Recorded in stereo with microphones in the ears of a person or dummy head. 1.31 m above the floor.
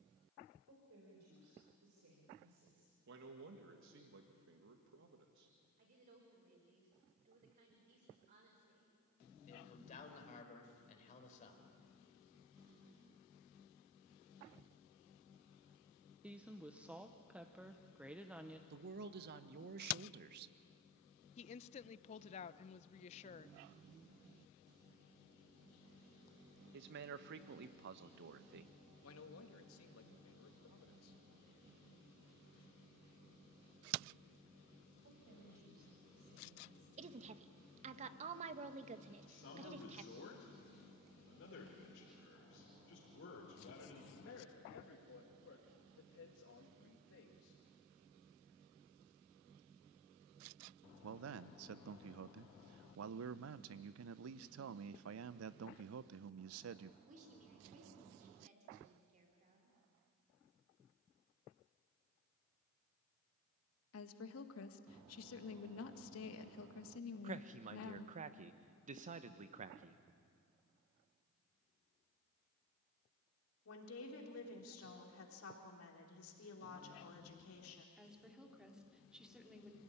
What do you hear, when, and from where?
0.7 s a woman speaking: 90° right, 4.5 m
3.1 s a man speaking: 70° right (ahead or behind), 1.7 m
5.8 s a woman speaking: 55° right (ahead or behind), 6 m
9.5 s a man speaking: 50° left (ahead or behind), 4.5 m
16.2 s a woman speaking: 10° right (ahead or behind), 0.8 m
18.7 s a man speaking: 50° right (ahead or behind), 1.2 m
21.4 s a woman speaking: 45° left (ahead or behind), 0.7 m
26.7 s a man speaking: 65° right (ahead or behind), 0.9 m
29.0 s a man speaking: 85° left, 2.0 m
35.0 s a woman speaking: 60° right (ahead or behind), 8 m
37.0 s a woman speaking: 30° right (ahead or behind), 1.1 m
39.3 s a man speaking: 60° left (ahead or behind), 4 m
44.1 s a man speaking: 75° left (ahead or behind), 2.5 m
51.0 s a man speaking: 80° right, 0.6 m
57.1 s a woman speaking: 40° right (ahead or behind), 4 m
63.9 s a woman speaking: 85° left, 1.7 m
67.2 s a man speaking: 45° right (ahead or behind), 0.9 m
73.7 s a woman speaking: 80° left, 3.5 m
78.0 s a woman speaking: centre (ahead or behind), 3 m